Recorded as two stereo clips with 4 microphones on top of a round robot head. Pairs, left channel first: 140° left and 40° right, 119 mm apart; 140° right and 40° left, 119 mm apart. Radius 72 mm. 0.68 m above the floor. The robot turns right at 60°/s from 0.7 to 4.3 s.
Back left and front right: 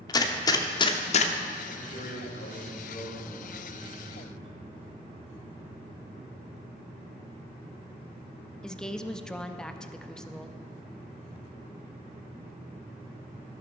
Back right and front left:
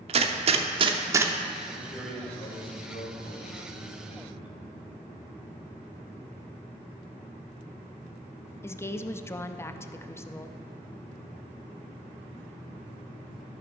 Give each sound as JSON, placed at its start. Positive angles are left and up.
{"t": 0.1, "sound": "a gunshot", "azimuth_deg": 80, "distance_m": 0.8}
{"t": 1.7, "sound": "a man speaking", "azimuth_deg": 110, "distance_m": 3.0}
{"t": 8.6, "sound": "a woman speaking", "azimuth_deg": -145, "distance_m": 0.6}